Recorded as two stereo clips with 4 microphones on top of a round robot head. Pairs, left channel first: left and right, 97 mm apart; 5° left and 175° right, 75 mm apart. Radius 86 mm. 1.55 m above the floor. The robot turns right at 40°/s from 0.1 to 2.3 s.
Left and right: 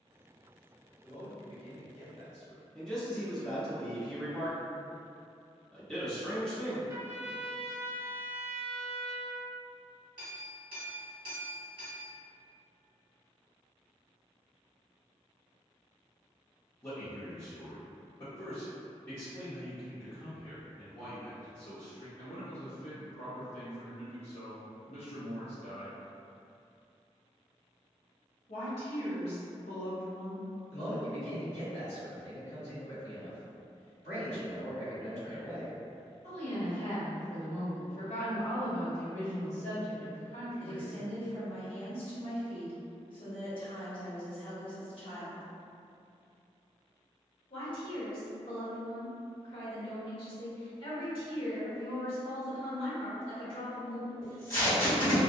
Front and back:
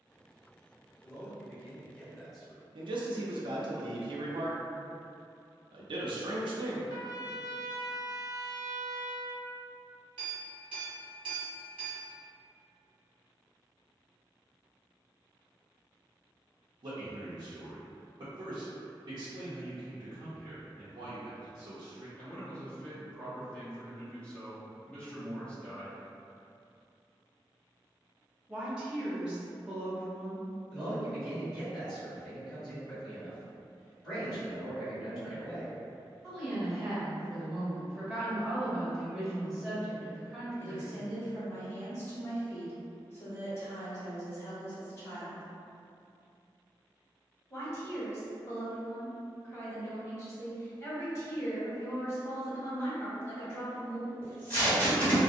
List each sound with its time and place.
1.0 s a man speaking: 45° left, 1.3 m; by 2.6 s 100° left, 1.3 m
2.8 s a man speaking: 175° left, 0.5 m
6.9 s a trumpet: 30° right, 0.7 m
10.2 s a clink: 145° right, 0.9 m
16.8 s a man speaking: 155° left, 0.6 m
22.2 s a man speaking: 80° left, 1.0 m
28.5 s a woman speaking: 110° left, 1.0 m
30.7 s a man speaking: 90° left, 1.5 m
36.2 s a woman speaking: 95° left, 1.5 m
40.6 s a woman speaking: 60° left, 1.1 m
47.5 s a woman speaking: 60° left, 1.4 m
54.2 s tape being pulled: 55° left, 1.7 m